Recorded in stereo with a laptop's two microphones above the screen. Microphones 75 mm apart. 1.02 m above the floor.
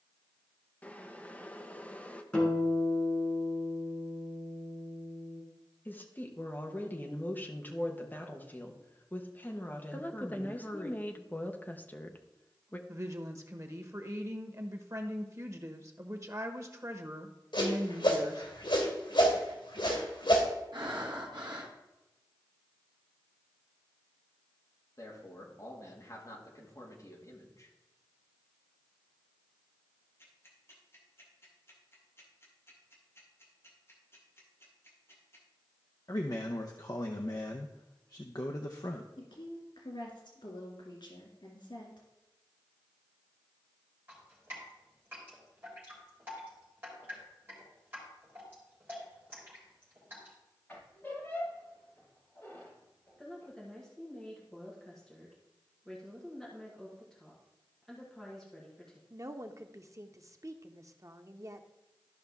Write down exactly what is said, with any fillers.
His feet were already in motion toward the battlefield, with Penrod and Fill up Herman with a nicely hurry- made boiled custard. The Vigilance Committee for Aiding and Befriending Fugitives, of which I was treasurer for many years. Therefore, all men have not the conformity of image. Every man worth calling a man should go to the front. The king caressed the little creature and said, Fill up with a nicely made boiled custard, grate a little nutmeg over the top, and the pie is ready for taking. No one could be seen to speak in this throng, and yet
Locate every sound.
0.8 s boiling: 20° left (ahead or behind), 0.6 m
2.3 s a guitar: 15° left (ahead or behind), 3 m
5.8 s a woman speaking: 25° left (ahead or behind), 1.0 m
9.9 s a woman speaking: 20° left (ahead or behind), 0.7 m
12.9 s a woman speaking: 40° right (ahead or behind), 1.3 m
17.5 s a whoosh: 85° left, 2.5 m
20.7 s breathing: 60° right (ahead or behind), 1.4 m
25.0 s a man speaking: 45° left (ahead or behind), 1.9 m
30.2 s ticking: 30° left (ahead or behind), 2.0 m
36.1 s a man speaking: 50° left (ahead or behind), 0.6 m
39.2 s a woman speaking: 70° left (ahead or behind), 2 m
44.1 s dripping: 25° right (ahead or behind), 3.5 m
50.7 s a squeak: 25° left (ahead or behind), 4.5 m
53.2 s a woman speaking: 5° left (ahead or behind), 1.4 m
59.1 s a woman speaking: 40° right (ahead or behind), 0.9 m